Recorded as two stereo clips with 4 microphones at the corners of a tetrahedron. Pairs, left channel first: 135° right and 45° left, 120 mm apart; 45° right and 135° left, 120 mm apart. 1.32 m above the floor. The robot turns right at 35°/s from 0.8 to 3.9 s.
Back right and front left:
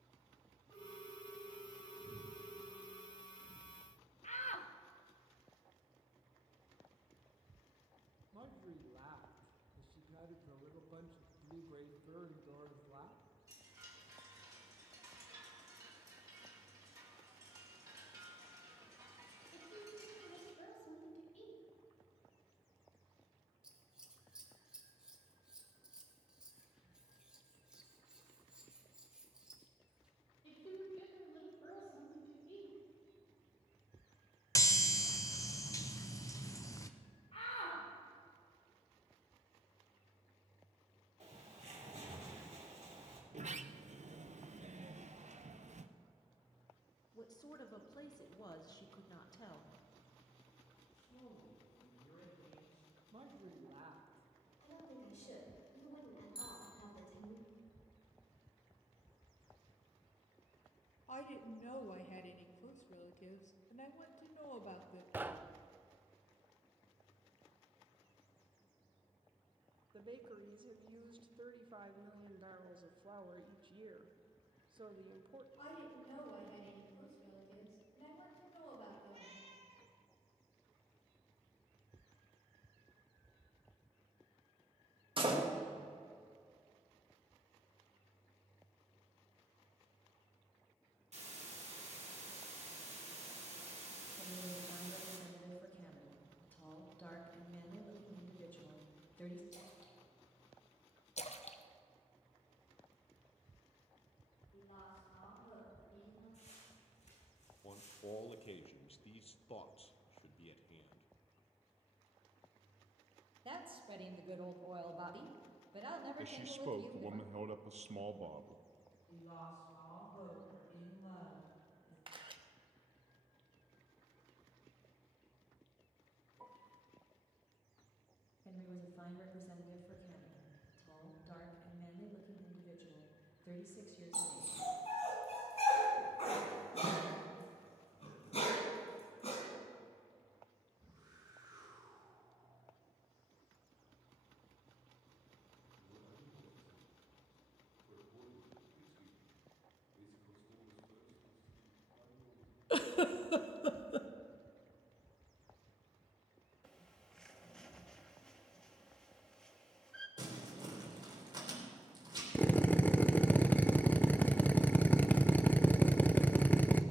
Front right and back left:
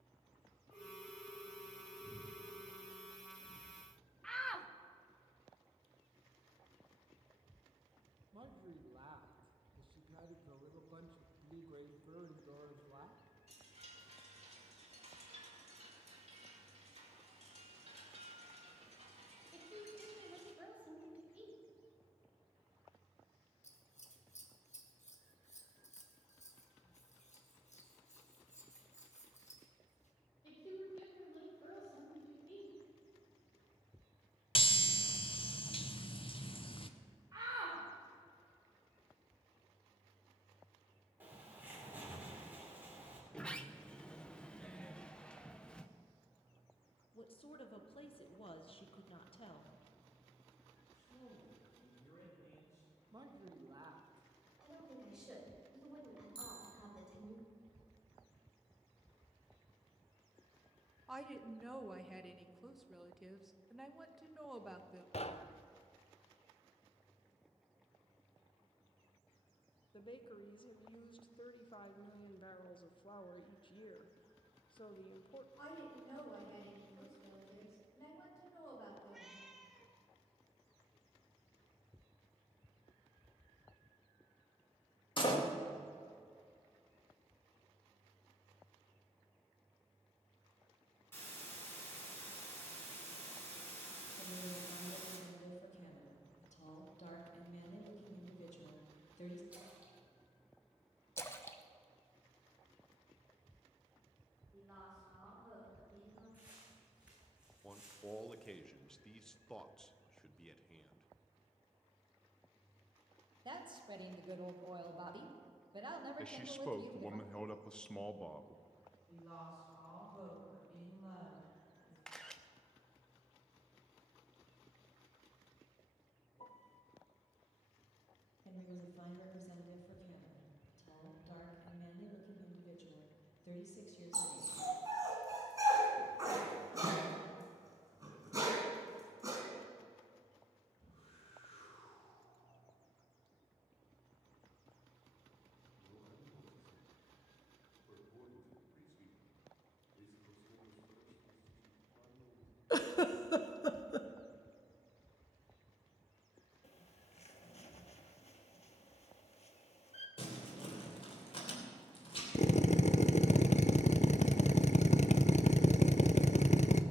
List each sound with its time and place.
0.7 s a ringtone: 170° left, 4 m; by 3.0 s 110° right, 4 m
2.0 s breathing: 175° right, 3.5 m; by 4.0 s 110° right, 3.5 m
4.2 s a shout: 130° right, 1.0 m
8.3 s a man speaking: 90° left, 1.0 m
13.5 s a chime: 105° left, 2.5 m
19.5 s a woman speaking: 150° right, 3 m
23.6 s scissors: 40° right, 1.4 m
30.4 s a woman speaking: 100° right, 3.5 m
34.5 s a chime: 75° right, 0.7 m
37.3 s a shout: 160° right, 4 m
41.2 s a bird: 60° left, 3.5 m
43.3 s a sliding door: 35° left, 0.6 m
47.1 s a woman speaking: 80° right, 1.1 m
50.9 s a man speaking: 110° right, 2.5 m
53.1 s a man speaking: 80° left, 1.4 m
54.6 s a woman speaking: 140° right, 5 m
56.4 s a bicycle bell: 90° right, 2 m
61.1 s a woman speaking: 140° right, 1.0 m
65.1 s knocking: 30° right, 0.5 m
69.9 s a woman speaking: straight ahead, 0.8 m
75.6 s a woman speaking: 110° right, 6 m
79.0 s a cat meowing: 50° left, 1.3 m
85.2 s a door slam: straight ahead, 1.7 m
91.1 s a hiss: 25° left, 5 m
94.2 s a woman speaking: 60° right, 2.0 m
99.5 s a splash: 150° right, 2.5 m
101.2 s a splash: 115° right, 0.9 m
104.5 s a woman speaking: 140° right, 5 m
106.3 s footsteps: 150° right, 5 m; by 108.5 s 135° right, 4 m
107.6 s a man speaking: 130° right, 0.6 m
113.5 s a woman speaking: 85° left, 1.4 m
116.2 s a man speaking: 35° left, 0.6 m
119.1 s a woman speaking: 140° right, 6 m
122.1 s a camera shutter: 35° left, 0.8 m
126.4 s a piano: 30° right, 1.0 m
128.4 s a woman speaking: 65° right, 1.6 m
134.1 s a dog barking: 165° right, 4.5 m
140.8 s a whoosh: 10° right, 2 m
145.8 s a man speaking: 20° left, 3.5 m
152.7 s a giggle: 100° right, 0.5 m
156.6 s a bird: 50° right, 1.1 m
160.2 s crumpling: 5° right, 3.5 m
162.3 s a drill: 60° right, 0.5 m